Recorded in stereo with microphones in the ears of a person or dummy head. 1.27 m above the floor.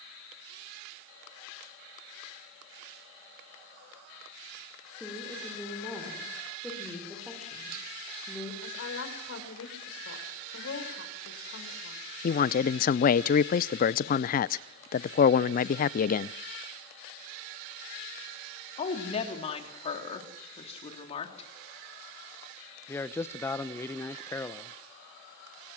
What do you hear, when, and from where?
5.0 s a woman speaking: centre (ahead or behind), 4.5 m
8.6 s a woman speaking: 85° left, 5.5 m
12.2 s a man speaking: 45° left (ahead or behind), 0.5 m
18.8 s a woman speaking: 35° left (ahead or behind), 3 m
22.9 s a man speaking: 15° left (ahead or behind), 0.9 m